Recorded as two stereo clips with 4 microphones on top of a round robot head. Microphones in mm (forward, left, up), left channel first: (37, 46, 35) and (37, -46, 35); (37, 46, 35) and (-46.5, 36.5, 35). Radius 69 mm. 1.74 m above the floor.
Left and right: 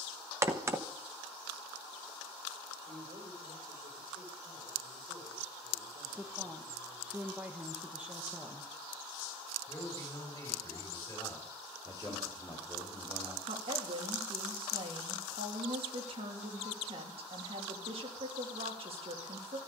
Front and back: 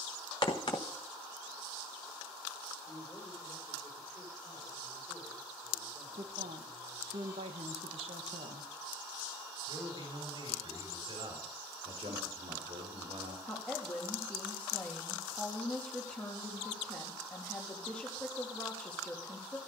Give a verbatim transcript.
Good thought. We invite him to the chateau. There will be no need for you to sit up. I jumped into my clothes and went out. Now Edwin being slain, Paullinus returned into Kent and had the bishopric of Rochester conflict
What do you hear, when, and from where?
0.4 s a crack: 40° right, 1.1 m
2.9 s a man speaking: 75° right, 6 m
6.2 s a woman speaking: 170° right, 2 m
9.7 s a man speaking: 155° left, 5.5 m
11.8 s a man speaking: 155° right, 6 m
13.5 s a woman speaking: 75° right, 3 m